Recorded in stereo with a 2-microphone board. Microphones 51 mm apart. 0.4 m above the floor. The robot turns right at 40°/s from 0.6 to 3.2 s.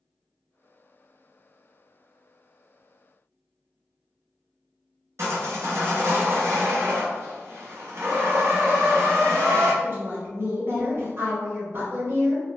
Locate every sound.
5.2 s sawing: 75° right (ahead or behind), 1.2 m
9.8 s a woman speaking: 50° right (ahead or behind), 1.8 m